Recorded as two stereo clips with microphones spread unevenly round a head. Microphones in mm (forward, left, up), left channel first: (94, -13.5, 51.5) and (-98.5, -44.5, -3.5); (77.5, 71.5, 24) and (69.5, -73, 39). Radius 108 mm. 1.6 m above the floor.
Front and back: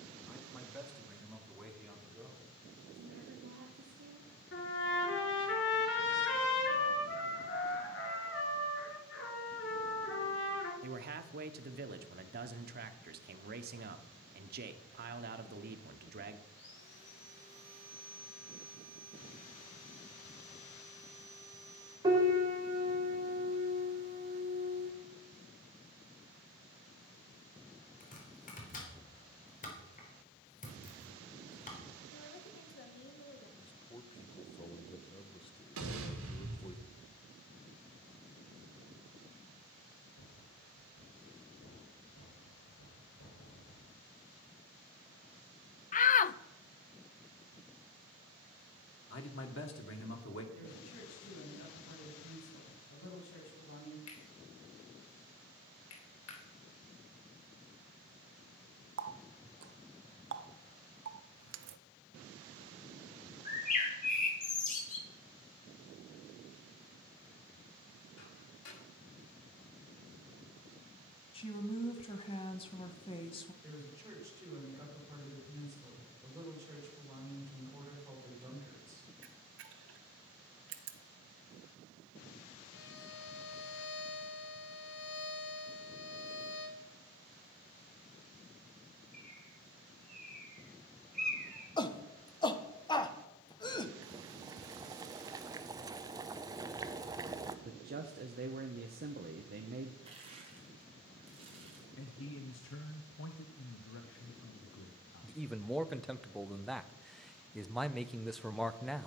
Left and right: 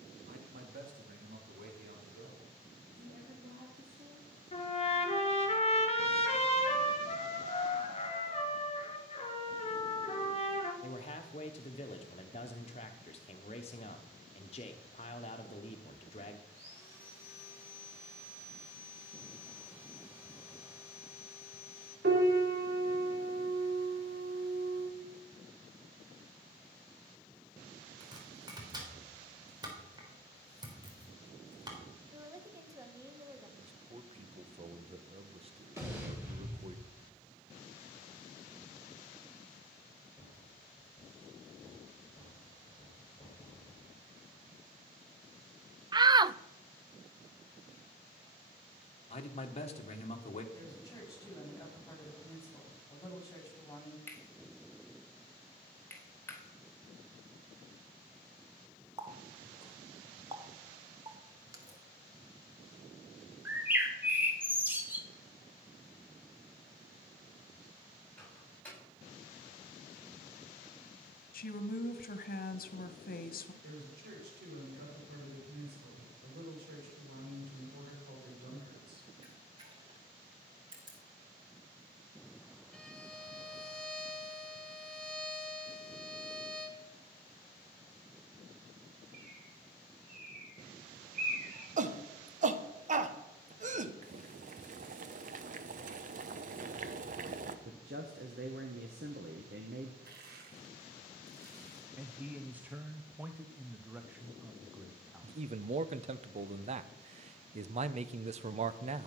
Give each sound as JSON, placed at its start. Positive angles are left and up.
{"t": 0.3, "sound": "a man speaking", "azimuth_deg": -75, "distance_m": 2.5}
{"t": 2.9, "sound": "a woman speaking", "azimuth_deg": -145, "distance_m": 3.0}
{"t": 4.5, "sound": "a trumpet", "azimuth_deg": 40, "distance_m": 3.5}
{"t": 10.8, "sound": "a man speaking", "azimuth_deg": 145, "distance_m": 1.1}
{"t": 16.5, "sound": "sawing", "azimuth_deg": -20, "distance_m": 8.0}
{"t": 22.0, "sound": "a piano", "azimuth_deg": -100, "distance_m": 4.0}
{"t": 28.0, "sound": "chopping", "azimuth_deg": -35, "distance_m": 3.5}
{"t": 32.1, "sound": "a woman speaking", "azimuth_deg": -25, "distance_m": 2.0}
{"t": 33.6, "sound": "a man speaking", "azimuth_deg": -50, "distance_m": 1.1}
{"t": 35.8, "sound": "an explosion", "azimuth_deg": -170, "distance_m": 3.0}
{"t": 40.2, "sound": "a rattle", "azimuth_deg": 20, "distance_m": 8.5}
{"t": 45.9, "sound": "a shout", "azimuth_deg": -35, "distance_m": 0.5}
{"t": 49.1, "sound": "a man speaking", "azimuth_deg": 45, "distance_m": 1.9}
{"t": 50.5, "sound": "a woman speaking", "azimuth_deg": 20, "distance_m": 9.5}
{"t": 54.1, "sound": "cutlery clinking", "azimuth_deg": 10, "distance_m": 3.5}
{"t": 59.0, "sound": "a running tap", "azimuth_deg": -155, "distance_m": 0.8}
{"t": 63.5, "sound": "a bird", "azimuth_deg": -20, "distance_m": 2.5}
{"t": 68.2, "sound": "a microwave", "azimuth_deg": 5, "distance_m": 7.5}
{"t": 71.3, "sound": "a woman speaking", "azimuth_deg": 70, "distance_m": 1.6}
{"t": 73.6, "sound": "a woman speaking", "azimuth_deg": -95, "distance_m": 6.5}
{"t": 79.2, "sound": "a camera shutter", "azimuth_deg": -165, "distance_m": 1.4}
{"t": 82.7, "sound": "a violin", "azimuth_deg": 0, "distance_m": 2.0}
{"t": 89.1, "sound": "a bird", "azimuth_deg": -75, "distance_m": 4.0}
{"t": 91.8, "sound": "a shout", "azimuth_deg": -60, "distance_m": 1.5}
{"t": 94.0, "sound": "boiling", "azimuth_deg": -90, "distance_m": 0.8}
{"t": 97.7, "sound": "a man speaking", "azimuth_deg": -125, "distance_m": 1.1}
{"t": 100.0, "sound": "crushing", "azimuth_deg": -105, "distance_m": 4.0}
{"t": 102.0, "sound": "a man speaking", "azimuth_deg": -15, "distance_m": 1.0}
{"t": 105.2, "sound": "a man speaking", "azimuth_deg": -70, "distance_m": 0.7}